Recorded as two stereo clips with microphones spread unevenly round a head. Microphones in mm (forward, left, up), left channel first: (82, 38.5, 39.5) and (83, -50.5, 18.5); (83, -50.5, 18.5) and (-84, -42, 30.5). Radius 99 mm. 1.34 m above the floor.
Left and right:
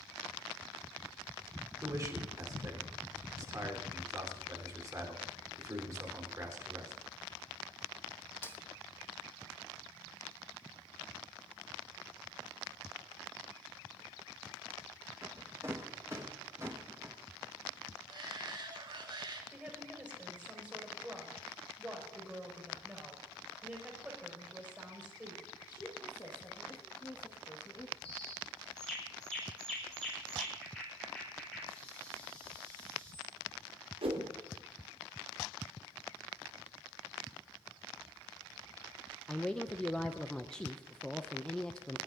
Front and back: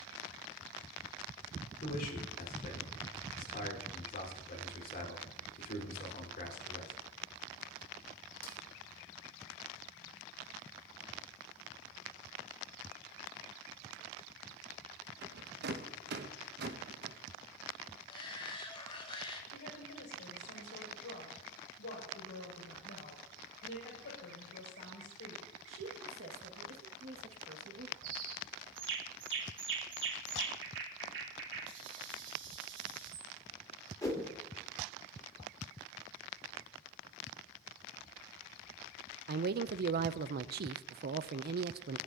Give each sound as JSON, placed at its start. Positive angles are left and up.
{"t": 1.8, "sound": "a man speaking", "azimuth_deg": -35, "distance_m": 4.5}
{"t": 8.4, "sound": "a snare drum", "azimuth_deg": 40, "distance_m": 1.9}
{"t": 15.2, "sound": "a rattle", "azimuth_deg": -170, "distance_m": 0.9}
{"t": 18.1, "sound": "a shout", "azimuth_deg": -60, "distance_m": 7.0}
{"t": 19.5, "sound": "a woman speaking", "azimuth_deg": -15, "distance_m": 6.0}
{"t": 25.7, "sound": "a woman speaking", "azimuth_deg": 160, "distance_m": 1.9}
{"t": 28.0, "sound": "a bird", "azimuth_deg": 180, "distance_m": 3.0}
{"t": 34.0, "sound": "a whoosh", "azimuth_deg": -75, "distance_m": 2.0}
{"t": 39.3, "sound": "a woman speaking", "azimuth_deg": -175, "distance_m": 0.5}